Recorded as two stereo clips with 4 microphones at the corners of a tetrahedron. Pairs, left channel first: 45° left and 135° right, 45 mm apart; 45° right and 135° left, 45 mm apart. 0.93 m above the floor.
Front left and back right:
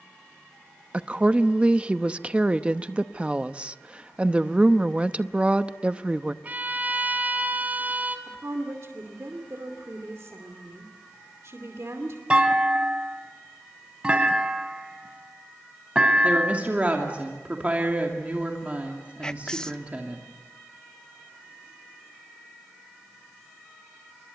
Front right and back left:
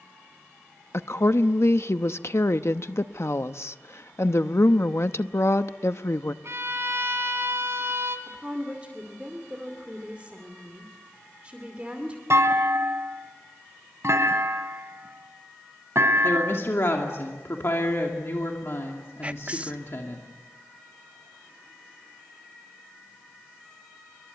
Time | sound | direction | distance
0.9 | a woman speaking | 70° right | 0.8 m
6.4 | a violin | 170° left | 2.5 m
8.3 | a woman speaking | 160° right | 2.5 m
12.3 | a clunk | 155° left | 2.0 m
16.2 | a woman speaking | 75° right | 2.5 m
19.2 | whispering | 105° left | 0.7 m